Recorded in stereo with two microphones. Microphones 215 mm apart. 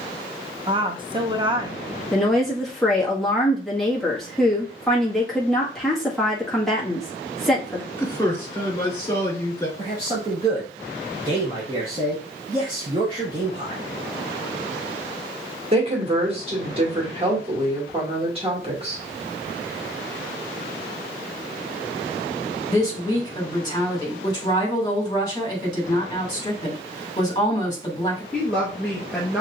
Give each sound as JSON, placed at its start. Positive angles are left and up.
{"t": 0.7, "sound": "a woman speaking", "side_deg": -20, "distance_m": 0.8}
{"t": 2.1, "sound": "a woman speaking", "side_deg": 0, "distance_m": 1.7}
{"t": 8.0, "sound": "a man speaking", "side_deg": 15, "distance_m": 3.5}
{"t": 9.8, "sound": "a man speaking", "side_deg": -30, "distance_m": 3.0}
{"t": 15.7, "sound": "a woman speaking", "side_deg": -25, "distance_m": 2.5}
{"t": 22.7, "sound": "a woman speaking", "side_deg": 20, "distance_m": 2.5}
{"t": 28.3, "sound": "a woman speaking", "side_deg": 5, "distance_m": 1.3}